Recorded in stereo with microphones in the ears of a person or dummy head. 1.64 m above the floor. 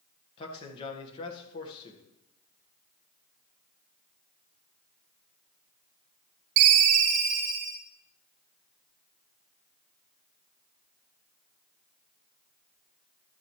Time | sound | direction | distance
0.4 | a man speaking | 30° left (ahead or behind) | 1.6 m
6.6 | a ringtone | 45° right (ahead or behind) | 1.4 m